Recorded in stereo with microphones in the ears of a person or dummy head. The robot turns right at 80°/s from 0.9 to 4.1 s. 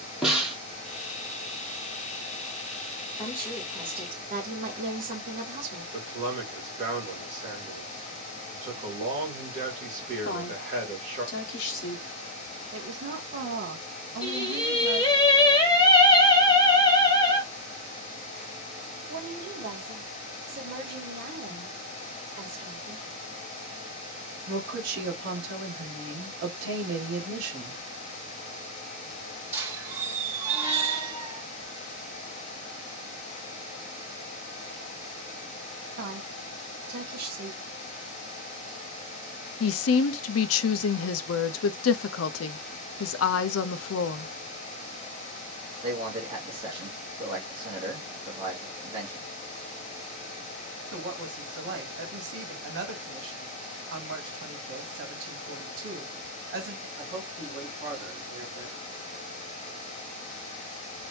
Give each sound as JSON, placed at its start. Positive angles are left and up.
{"t": 0.2, "sound": "a snare drum", "side_deg": 0, "distance_m": 1.7}
{"t": 3.2, "sound": "a woman speaking", "azimuth_deg": 155, "distance_m": 2.5}
{"t": 5.9, "sound": "a man speaking", "side_deg": -40, "distance_m": 2.5}
{"t": 10.2, "sound": "a woman speaking", "side_deg": 65, "distance_m": 0.9}
{"t": 12.7, "sound": "a woman speaking", "side_deg": -50, "distance_m": 1.9}
{"t": 14.2, "sound": "singing", "side_deg": 20, "distance_m": 1.5}
{"t": 19.1, "sound": "a woman speaking", "side_deg": -60, "distance_m": 2.5}
{"t": 24.5, "sound": "a woman speaking", "side_deg": -70, "distance_m": 1.7}
{"t": 29.5, "sound": "a squeak", "side_deg": -15, "distance_m": 1.3}
{"t": 36.0, "sound": "a woman speaking", "side_deg": -55, "distance_m": 1.8}
{"t": 39.6, "sound": "a woman speaking", "side_deg": 85, "distance_m": 0.5}
{"t": 45.8, "sound": "a man speaking", "side_deg": -30, "distance_m": 2.0}
{"t": 50.9, "sound": "a woman speaking", "side_deg": -70, "distance_m": 2.5}
{"t": 57.0, "sound": "a man speaking", "side_deg": -30, "distance_m": 2.0}